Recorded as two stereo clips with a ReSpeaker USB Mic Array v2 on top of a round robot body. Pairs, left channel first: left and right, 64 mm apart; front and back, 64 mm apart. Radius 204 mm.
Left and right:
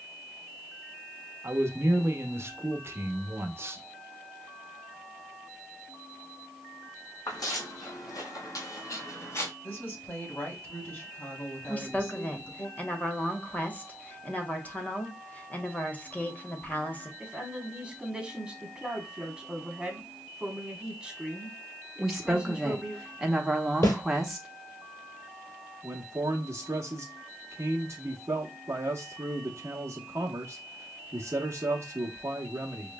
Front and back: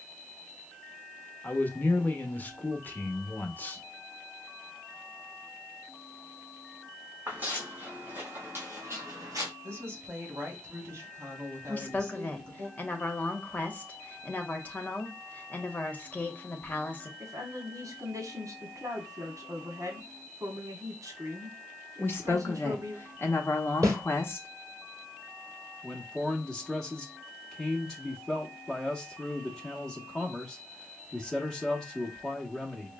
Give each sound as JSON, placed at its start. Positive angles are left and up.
{"t": 1.4, "sound": "a man speaking", "azimuth_deg": -55, "distance_m": 1.2}
{"t": 7.3, "sound": "footsteps", "azimuth_deg": 115, "distance_m": 1.8}
{"t": 9.6, "sound": "a woman speaking", "azimuth_deg": 140, "distance_m": 2.5}
{"t": 11.7, "sound": "a woman speaking", "azimuth_deg": 45, "distance_m": 1.4}
{"t": 17.2, "sound": "a woman speaking", "azimuth_deg": -170, "distance_m": 1.3}
{"t": 22.0, "sound": "a woman speaking", "azimuth_deg": -10, "distance_m": 1.2}
{"t": 23.8, "sound": "a snare drum", "azimuth_deg": 135, "distance_m": 3.5}
{"t": 25.8, "sound": "a man speaking", "azimuth_deg": -80, "distance_m": 1.1}